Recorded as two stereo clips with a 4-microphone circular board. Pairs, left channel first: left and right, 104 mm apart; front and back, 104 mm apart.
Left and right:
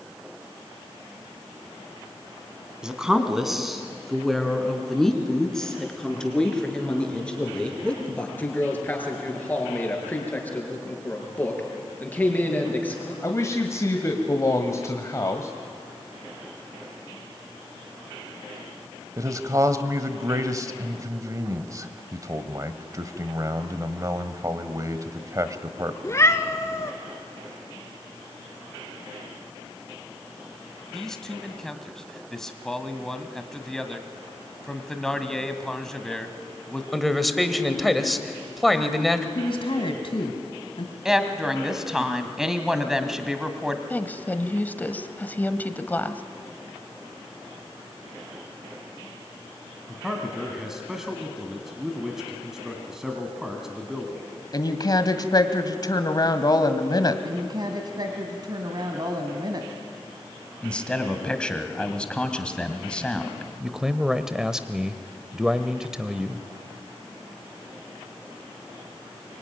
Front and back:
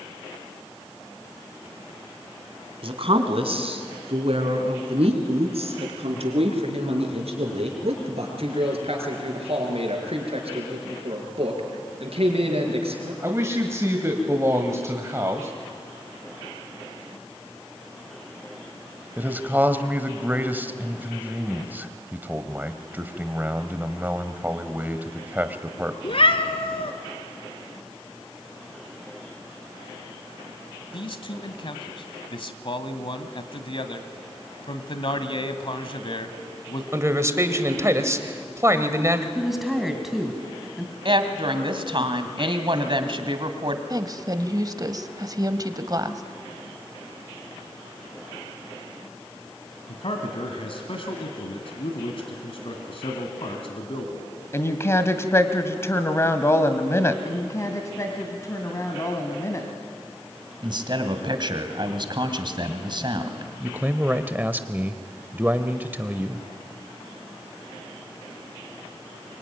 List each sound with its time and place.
2.8 s a woman speaking: 175° right, 2.5 m; by 8.3 s 170° left, 5 m
8.4 s a man speaking: 160° left, 5.5 m
13.2 s a man speaking: 135° left, 1.5 m
19.2 s a man speaking: 120° right, 1.3 m
26.0 s a cat meowing: 25° left, 1.4 m
30.9 s a man speaking: 5° left, 1.7 m
36.9 s a man speaking: straight behind, 1.6 m
39.4 s a woman speaking: 95° left, 2 m
41.0 s a woman speaking: 175° right, 2.0 m
43.9 s a woman speaking: 155° left, 1.3 m
49.9 s a man speaking: 5° right, 2.5 m
54.5 s a woman speaking: 55° left, 1.7 m
57.2 s a woman speaking: 55° right, 1.9 m
60.6 s a man speaking: 165° left, 2 m
63.6 s a man speaking: 165° right, 0.9 m